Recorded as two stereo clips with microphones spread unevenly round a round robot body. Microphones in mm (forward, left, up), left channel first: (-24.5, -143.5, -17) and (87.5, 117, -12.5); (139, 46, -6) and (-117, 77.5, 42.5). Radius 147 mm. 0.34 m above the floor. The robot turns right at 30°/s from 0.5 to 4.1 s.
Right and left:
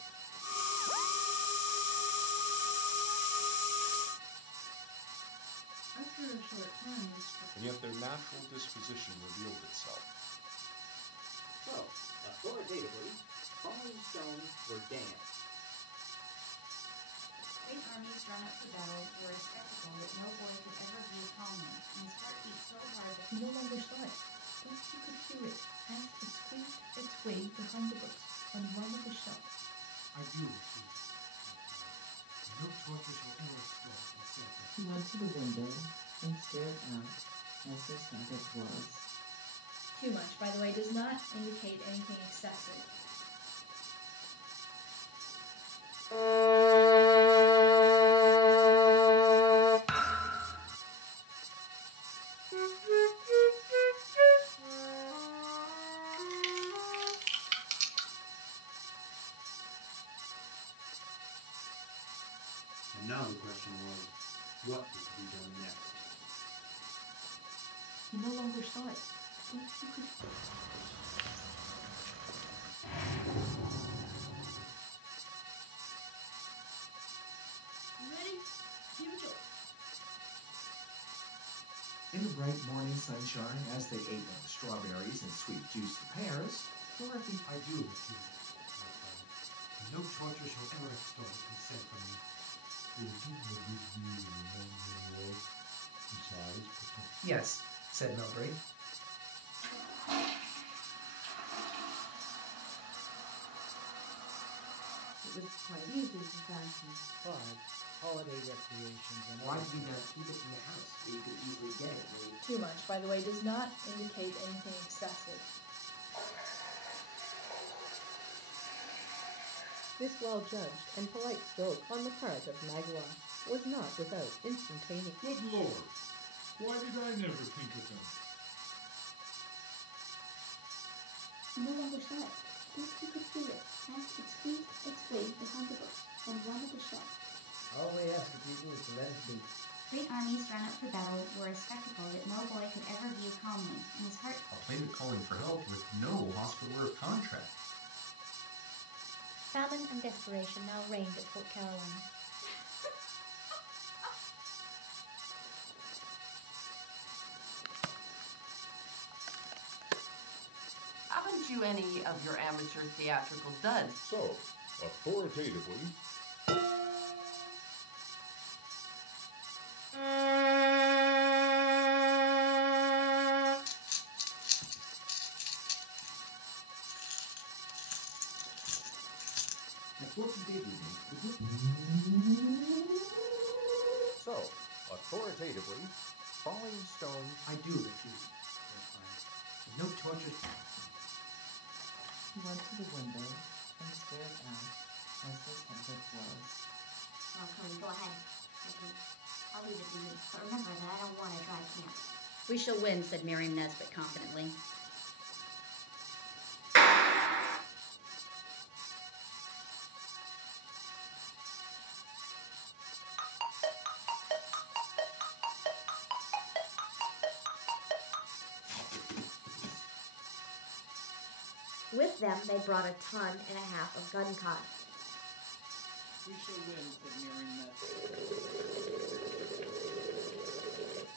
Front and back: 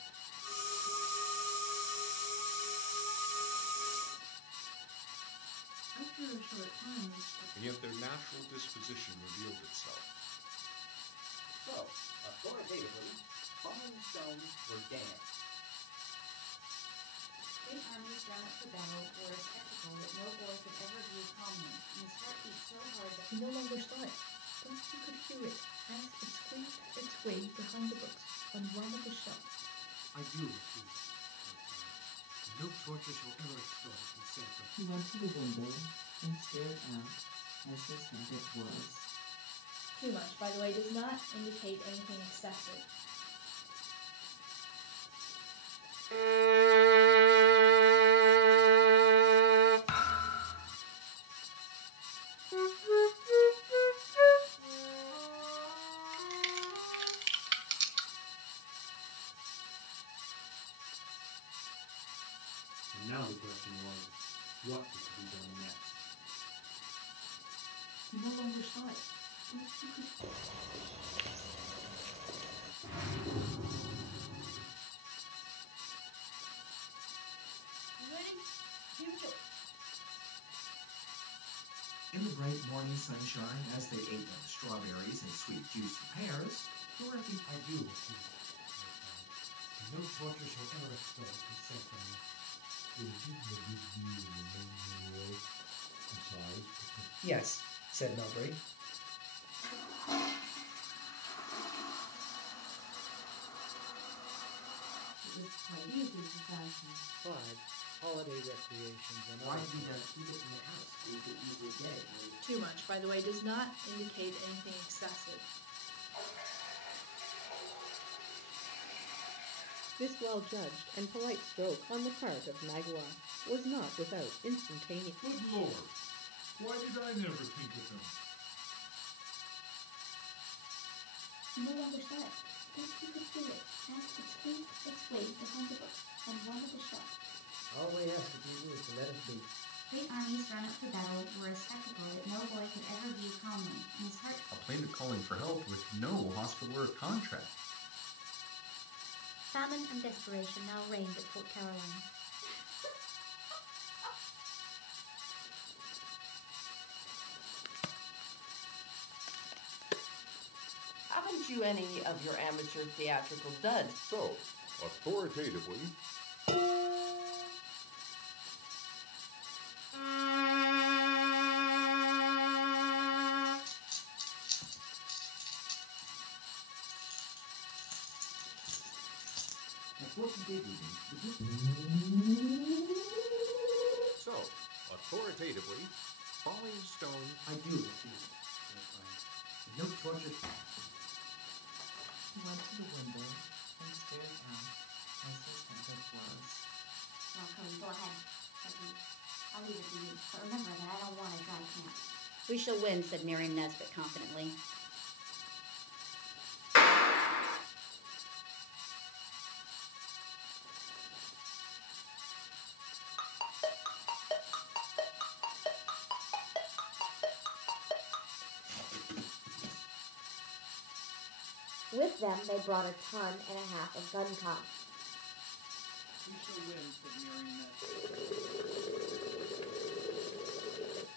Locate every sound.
6.0 s a woman speaking: 15° left, 4.5 m
7.5 s a man speaking: 5° right, 1.7 m
11.6 s a man speaking: 5° right, 7.5 m
17.6 s a woman speaking: 75° right, 6 m
23.3 s a woman speaking: 120° left, 1.7 m
30.1 s a man speaking: 80° left, 4 m
34.8 s a woman speaking: 10° right, 6.5 m
40.0 s a woman speaking: 65° right, 2 m
46.1 s a violin: 175° right, 0.8 m
49.9 s a thud: 25° right, 1.5 m
52.5 s a flute: 40° left, 0.9 m
54.6 s a flute: 20° right, 3.5 m
56.1 s a crack: 130° left, 1.7 m
62.9 s a man speaking: 75° right, 6.5 m
68.1 s a woman speaking: 30° right, 3.5 m
70.2 s a bird: 105° left, 0.9 m
72.8 s a whoosh: 105° right, 3.5 m
78.0 s a child speaking: 165° right, 1.7 m
82.1 s a man speaking: 40° right, 4 m
87.5 s a man speaking: 115° right, 4 m
93.0 s a man speaking: straight ahead, 8 m
97.2 s a man speaking: 45° left, 2 m
99.6 s a toilet flushing: 70° left, 1.7 m
105.2 s a woman speaking: 15° right, 5 m
107.2 s a man speaking: 120° left, 1.2 m
109.4 s a man speaking: 140° right, 3.5 m
112.4 s a woman speaking: straight behind, 1.6 m
116.1 s a running tap: 35° right, 5.5 m
120.0 s a woman speaking: 125° left, 0.9 m
125.2 s a man speaking: straight ahead, 6 m
131.6 s a woman speaking: 10° right, 6.5 m
137.7 s a man speaking: 145° right, 1.6 m
139.9 s a woman speaking: 135° right, 3 m
144.5 s a man speaking: 70° left, 4.5 m
149.5 s a woman speaking: 5° left, 2.0 m
152.4 s laughter: 80° right, 5 m
157.7 s a crack: 60° left, 0.6 m
161.1 s a woman speaking: 45° left, 2.5 m
164.1 s a man speaking: 90° right, 1.2 m
166.5 s dishes clattering: 105° left, 2.5 m
169.9 s a violin: 10° left, 2 m
173.7 s a dropped coin: 75° right, 1.1 m
180.0 s a man speaking: 65° right, 3.5 m
181.4 s a whoosh: 55° left, 4.5 m
184.2 s a man speaking: straight behind, 1.2 m
187.5 s a man speaking: 100° right, 3.5 m
190.4 s a sliding door: 70° left, 1.3 m
192.3 s a woman speaking: 170° left, 2 m
197.3 s a woman speaking: 90° right, 3 m
202.5 s a woman speaking: 125° right, 1.2 m
206.8 s a clap: 15° left, 5 m
213.2 s a ringtone: 65° left, 3 m
218.4 s tape being pulled: 120° right, 2.5 m
221.9 s a woman speaking: 110° right, 1.0 m
226.2 s a woman speaking: straight ahead, 6.5 m
227.8 s boiling: 20° left, 1.5 m